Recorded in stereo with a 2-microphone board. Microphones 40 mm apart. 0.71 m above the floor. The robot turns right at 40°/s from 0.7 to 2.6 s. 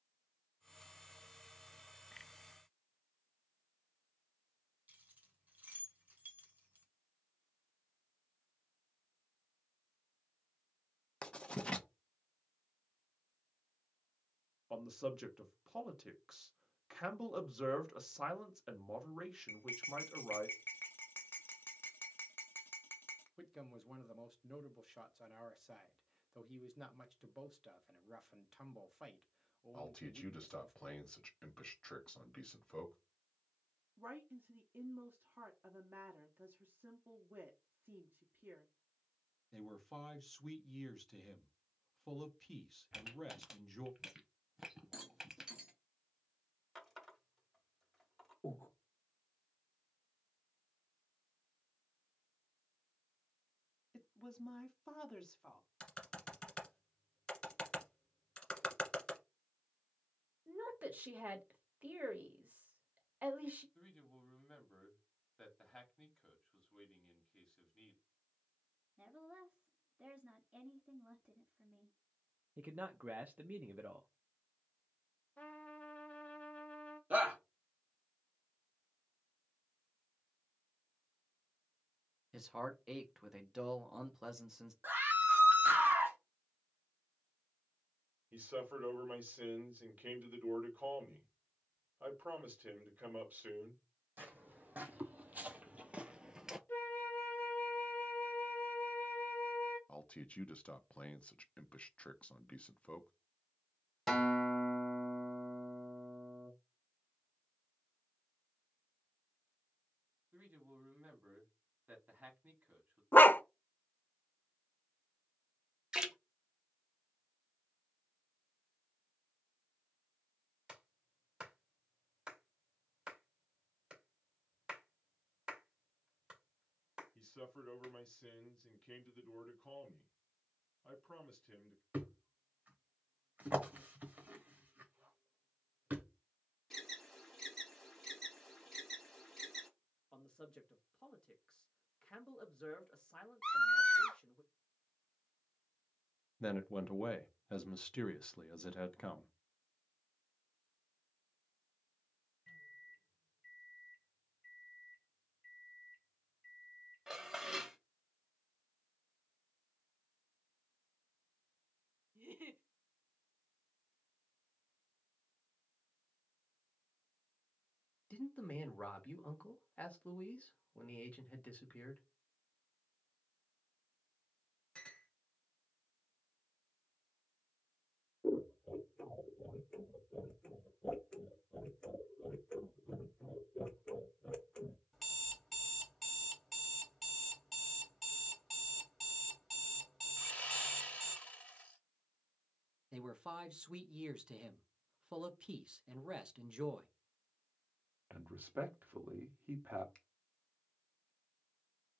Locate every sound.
4.9 s keys jangling: 45° right (ahead or behind), 2.5 m
11.2 s writing: 25° left (ahead or behind), 0.7 m
14.7 s a man speaking: 10° right (ahead or behind), 1.0 m
19.5 s cutlery clinking: 70° left (ahead or behind), 0.6 m
23.4 s a man speaking: 10° right (ahead or behind), 0.7 m
29.7 s a man speaking: 20° left (ahead or behind), 1.6 m
34.0 s a woman speaking: 55° right (ahead or behind), 1.0 m
39.5 s a man speaking: 5° left (ahead or behind), 0.9 m
42.9 s a pop: 10° right (ahead or behind), 0.6 m
44.9 s a rattle: 20° right (ahead or behind), 2.0 m
46.8 s a running tap: centre (ahead or behind), 1.9 m
48.4 s breathing: 85° left, 0.9 m
53.9 s a woman speaking: 15° left (ahead or behind), 1.1 m
55.8 s typing on a keyboard: 25° left (ahead or behind), 1.5 m
60.5 s a woman speaking: 45° right (ahead or behind), 1.2 m
63.8 s a man speaking: 15° left (ahead or behind), 2 m
69.0 s a woman speaking: 25° right (ahead or behind), 1.3 m
72.6 s a man speaking: 45° right (ahead or behind), 0.6 m
75.4 s a trumpet: 40° left (ahead or behind), 1.0 m
77.1 s a shout: 40° right (ahead or behind), 1.5 m
82.3 s a man speaking: 10° right (ahead or behind), 0.8 m
84.8 s a scream: 60° right (ahead or behind), 1.5 m
88.3 s a man speaking: 45° right (ahead or behind), 1.8 m
94.2 s footsteps: 50° right (ahead or behind), 1.7 m; by 96.6 s 15° right (ahead or behind), 0.7 m
96.7 s a flute: 50° left (ahead or behind), 1.1 m
99.9 s a man speaking: 30° left (ahead or behind), 0.5 m
104.1 s a guitar: 5° left (ahead or behind), 1.7 m
110.3 s a man speaking: 45° right (ahead or behind), 2 m
113.1 s a dog barking: 55° left (ahead or behind), 0.5 m
115.9 s a splash: 15° right (ahead or behind), 0.8 m
120.7 s a clap: 25° right (ahead or behind), 2.0 m
127.2 s a man speaking: 20° left (ahead or behind), 1.8 m
131.9 s a thud: 45° right (ahead or behind), 1.3 m
136.7 s an alarm: 10° left (ahead or behind), 1.9 m
140.1 s a man speaking: 25° left (ahead or behind), 1.1 m
143.4 s a scream: 20° left (ahead or behind), 0.8 m
146.4 s a man speaking: 25° left (ahead or behind), 0.6 m
152.5 s a microwave: 10° left (ahead or behind), 2.5 m
157.1 s dishes clattering: 15° right (ahead or behind), 0.7 m
162.2 s a giggle: 60° right (ahead or behind), 0.6 m
168.1 s a man speaking: 40° left (ahead or behind), 1.4 m
174.8 s a clink: 25° left (ahead or behind), 1.4 m
178.2 s scissors: 25° left (ahead or behind), 0.7 m
184.9 s an alarm clock: 5° left (ahead or behind), 1.4 m
190.2 s sawing: 35° left (ahead or behind), 1.2 m
192.9 s a man speaking: 25° right (ahead or behind), 0.7 m
198.1 s a man speaking: 55° right (ahead or behind), 1.0 m
199.9 s a finger snap: 25° left (ahead or behind), 1.1 m